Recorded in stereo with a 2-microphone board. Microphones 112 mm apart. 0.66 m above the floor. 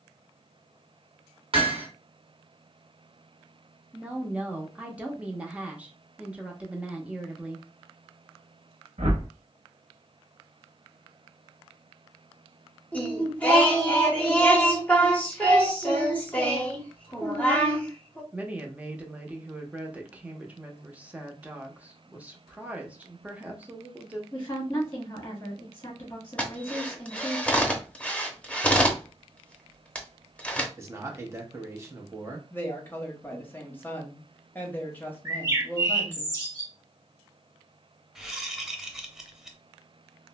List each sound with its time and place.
1.5 s hammering: 60° right (ahead or behind), 1.1 m
3.9 s a woman speaking: 15° right (ahead or behind), 0.6 m
9.0 s a whoosh: 70° right (ahead or behind), 0.8 m
12.9 s singing: 10° left (ahead or behind), 0.8 m
18.3 s a woman speaking: 15° right (ahead or behind), 0.6 m
24.3 s a woman speaking: 20° left (ahead or behind), 1.2 m
26.4 s a drill: 10° left (ahead or behind), 0.6 m
30.8 s a man speaking: 25° right (ahead or behind), 0.7 m
32.5 s a woman speaking: 15° left (ahead or behind), 0.9 m
35.2 s a bird: 40° right (ahead or behind), 1.0 m
38.1 s a whoosh: 5° right (ahead or behind), 0.6 m